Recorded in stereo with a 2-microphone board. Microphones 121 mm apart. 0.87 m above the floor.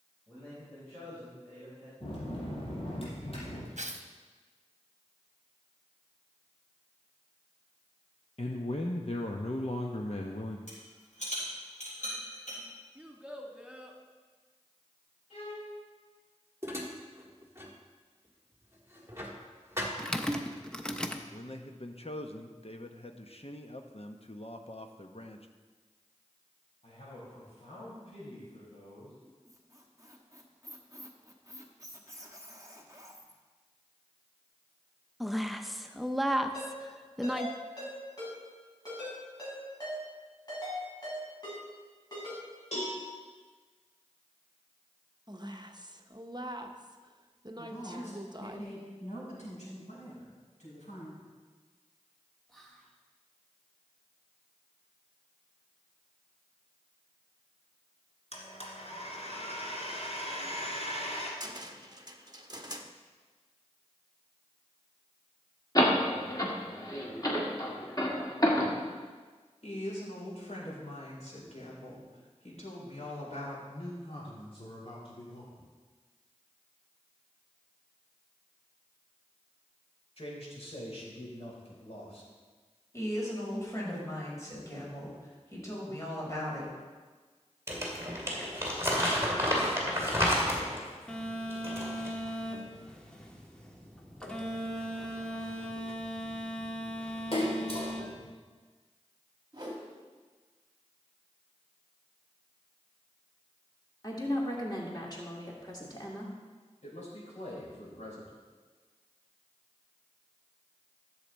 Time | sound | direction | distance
0.3 | a man speaking | 10° left (ahead or behind) | 5 m
2.0 | a bell | 50° left (ahead or behind) | 4.5 m
3.8 | tearing paper | 75° right (ahead or behind) | 0.8 m
8.4 | a man speaking | 60° left (ahead or behind) | 0.7 m
10.7 | a rattle | 80° left | 5.5 m
12.9 | a child speaking | 10° right (ahead or behind) | 1.4 m
15.3 | a violin | 65° left (ahead or behind) | 3 m
16.6 | dishes clattering | 20° right (ahead or behind) | 1.5 m
20.0 | typing on a keyboard | 5° left (ahead or behind) | 0.7 m
21.3 | a man speaking | 55° left (ahead or behind) | 0.8 m
26.8 | a man speaking | 65° left (ahead or behind) | 5.5 m
29.2 | a squeak | 25° right (ahead or behind) | 1.0 m
35.2 | a woman speaking | centre (ahead or behind) | 0.6 m
36.5 | a ringtone | 35° left (ahead or behind) | 5.5 m
42.7 | a cowbell | 70° left (ahead or behind) | 3.5 m
45.3 | a woman speaking | 35° right (ahead or behind) | 0.8 m
47.6 | a woman speaking | 85° left | 6 m
52.5 | whispering | centre (ahead or behind) | 1.0 m
58.3 | a blender | 60° left (ahead or behind) | 2 m
61.4 | a cupboard door | 35° right (ahead or behind) | 0.7 m
65.8 | a door slam | 30° left (ahead or behind) | 1.6 m
69.6 | a woman speaking | 65° left (ahead or behind) | 3.5 m
73.7 | a man speaking | 50° left (ahead or behind) | 1.8 m
80.2 | a man speaking | 55° left (ahead or behind) | 3.5 m
82.9 | a woman speaking | 25° left (ahead or behind) | 4 m
87.7 | crumpling | 20° right (ahead or behind) | 2.5 m
91.1 | a phone buzzing | 5° left (ahead or behind) | 1.3 m
97.3 | a splash | 55° left (ahead or behind) | 3 m
99.5 | a whoosh | 35° right (ahead or behind) | 1.8 m
104.0 | a woman speaking | 35° left (ahead or behind) | 2 m
106.8 | a man speaking | 80° left | 4 m